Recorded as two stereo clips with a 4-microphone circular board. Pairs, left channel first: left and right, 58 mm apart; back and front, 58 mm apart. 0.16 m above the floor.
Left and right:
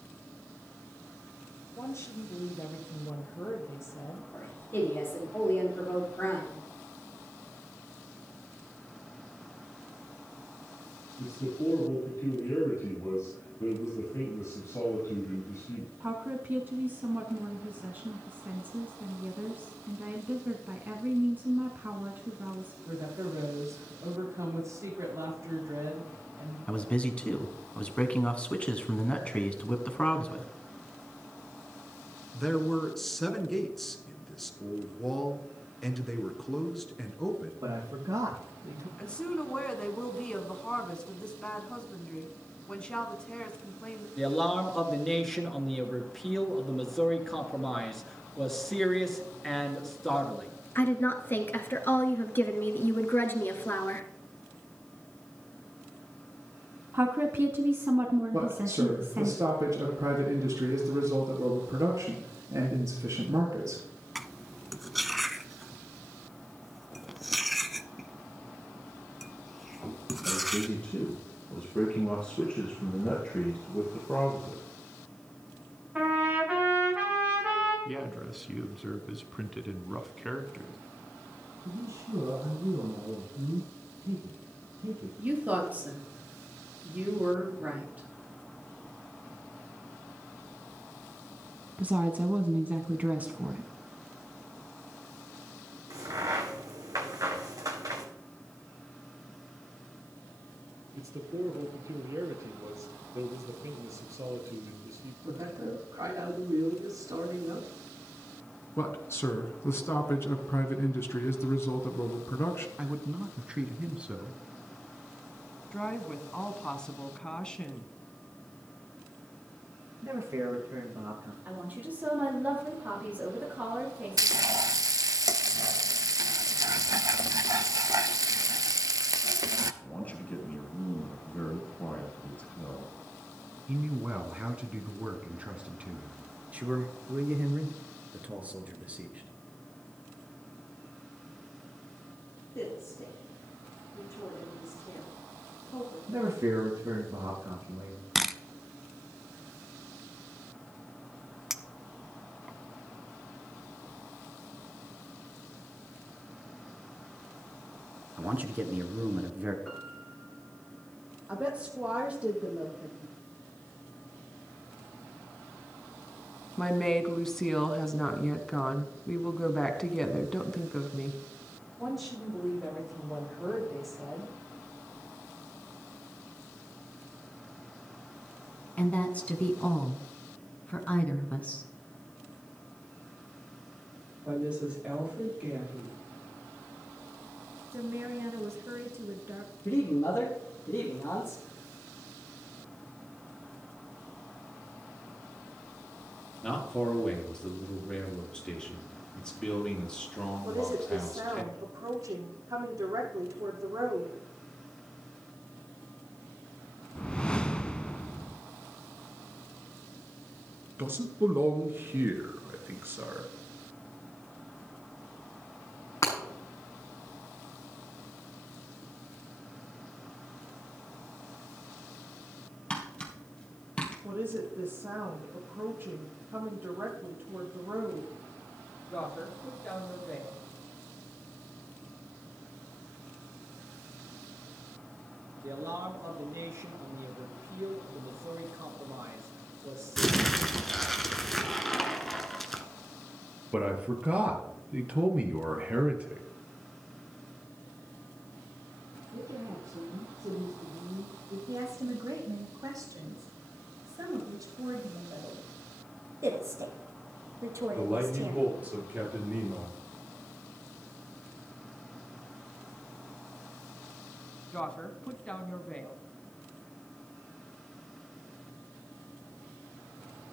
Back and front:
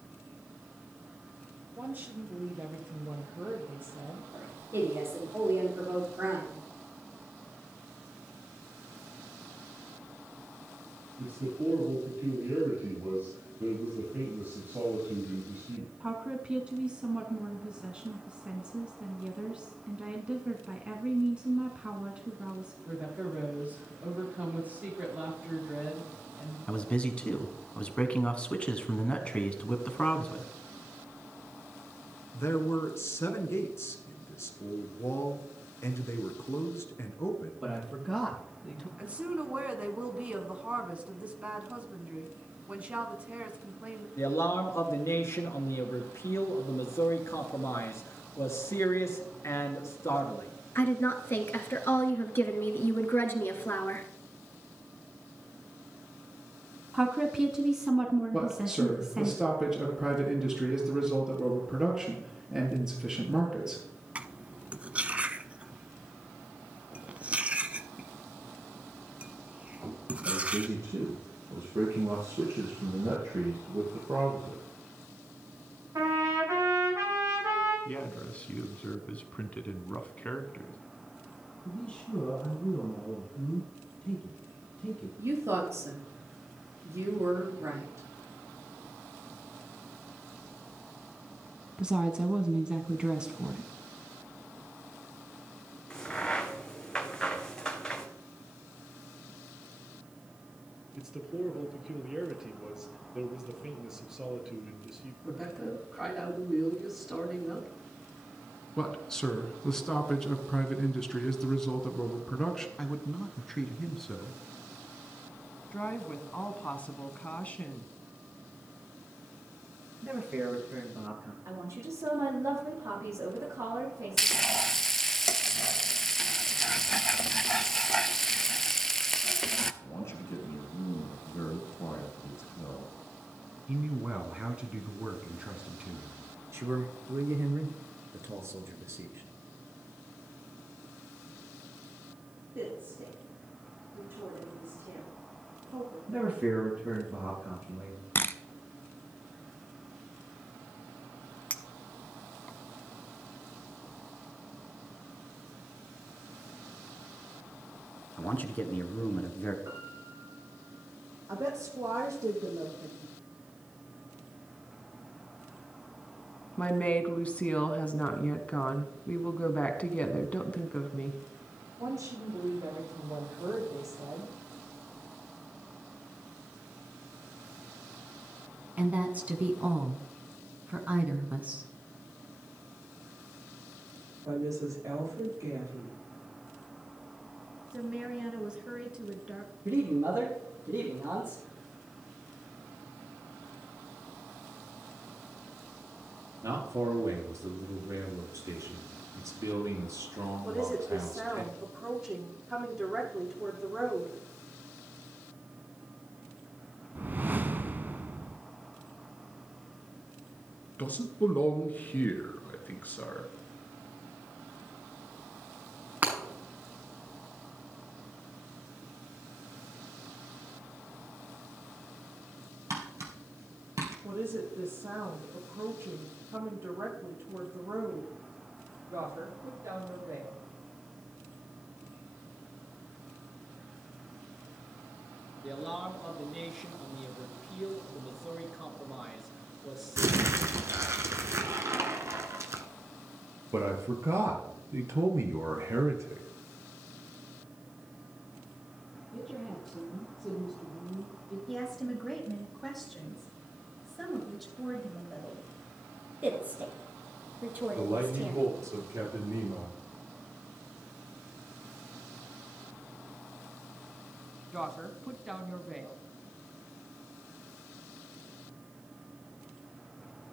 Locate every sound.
1.8 s a woman speaking: 55° left, 3 m
4.3 s a woman speaking: 40° left, 6 m
11.2 s a man speaking: 55° left, 6.5 m
16.0 s a woman speaking: 60° right, 1.4 m
22.9 s a woman speaking: 60° right, 7.5 m
26.7 s a man speaking: 135° left, 1.6 m
32.3 s a man speaking: 175° left, 1.9 m
37.6 s a man speaking: 80° right, 4.5 m
39.0 s a woman speaking: 35° left, 1.7 m
44.2 s a man speaking: 175° left, 2.5 m
50.8 s a woman speaking: 140° left, 2 m
56.9 s a woman speaking: 75° right, 1.3 m
58.3 s a man speaking: 75° right, 4 m
64.2 s cutlery clinking: straight ahead, 0.6 m
70.2 s a man speaking: 20° left, 3.5 m
76.0 s a trumpet: 20° right, 8.5 m
77.8 s a man speaking: straight behind, 1.0 m
81.7 s a man speaking: 110° right, 4 m
85.2 s a woman speaking: 30° right, 5 m
91.8 s a woman speaking: 55° right, 1.2 m
95.9 s a crack: 100° right, 2 m
100.9 s a man speaking: 80° right, 2.5 m
105.2 s a woman speaking: 85° right, 8.5 m
108.8 s a man speaking: 105° left, 1.9 m
112.8 s a man speaking: 100° right, 1.3 m
115.7 s a woman speaking: 150° left, 1.2 m
120.0 s a man speaking: 60° right, 3.5 m
121.5 s a woman speaking: 30° right, 6.5 m
124.2 s frying: 95° right, 0.6 m
129.8 s a man speaking: 150° left, 4 m
133.7 s a man speaking: 45° right, 1.6 m
136.5 s a man speaking: 30° right, 2.5 m
142.6 s a woman speaking: 40° left, 7.5 m
146.1 s a man speaking: 65° right, 4 m
148.2 s a camera shutter: straight behind, 0.7 m
151.5 s a clink: 165° right, 0.7 m
158.2 s a man speaking: 135° right, 1.9 m
159.7 s a piano: 10° left, 4 m
161.3 s a woman speaking: 20° right, 5 m
166.6 s a woman speaking: 160° left, 1.4 m
171.8 s a woman speaking: straight ahead, 7.5 m
178.8 s a woman speaking: 40° left, 1.6 m
184.2 s a woman speaking: 20° right, 8 m
187.7 s a woman speaking: 70° right, 2.5 m
189.7 s a man speaking: 40° left, 5.5 m
196.4 s a man speaking: 15° left, 4.5 m
200.4 s a woman speaking: 80° right, 7.5 m
206.9 s a whoosh: 25° left, 0.6 m
210.8 s a man speaking: 130° right, 2.5 m
216.0 s breaking glass: 60° left, 6 m
222.7 s tapping: 20° left, 3.5 m
224.0 s a woman speaking: 40° right, 5 m
228.9 s a woman speaking: 20° left, 6.5 m
235.4 s a man speaking: 85° right, 3 m
240.0 s crumpling: 5° left, 1.4 m
243.5 s a man speaking: 25° right, 2.5 m
249.1 s a woman speaking: 95° right, 6 m
251.5 s a woman speaking: 90° right, 6 m
256.2 s a woman speaking: 60° right, 5 m
257.8 s a man speaking: 25° right, 7 m
264.5 s a woman speaking: 80° left, 1.2 m